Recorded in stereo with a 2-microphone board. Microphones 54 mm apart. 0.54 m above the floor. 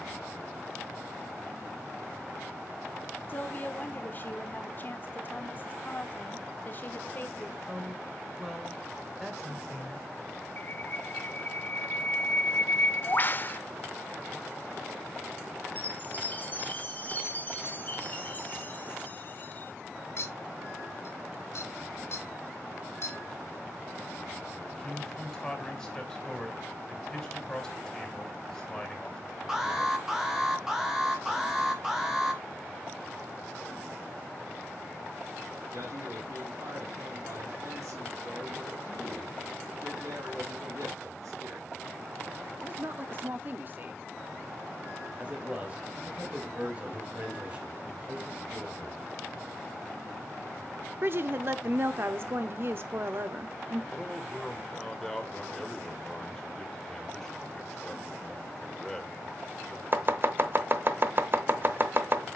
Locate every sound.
3.3 s a woman speaking: 40° left (ahead or behind), 1.1 m
7.7 s a woman speaking: 5° right (ahead or behind), 2.5 m
10.6 s a bird: 35° left (ahead or behind), 0.6 m
15.8 s a chime: 35° left (ahead or behind), 1.2 m
20.2 s a clink: 50° left (ahead or behind), 3.5 m
24.7 s a man speaking: 10° left (ahead or behind), 4 m
29.5 s an alarm: 10° right (ahead or behind), 1.9 m
35.7 s a man speaking: 65° right (ahead or behind), 5.5 m
42.6 s a woman speaking: 35° right (ahead or behind), 1.0 m
45.2 s a man speaking: 25° right (ahead or behind), 3 m
51.0 s a woman speaking: 45° right (ahead or behind), 0.9 m
53.9 s a man speaking: 10° left (ahead or behind), 1.7 m
59.9 s chopping: 45° right (ahead or behind), 0.8 m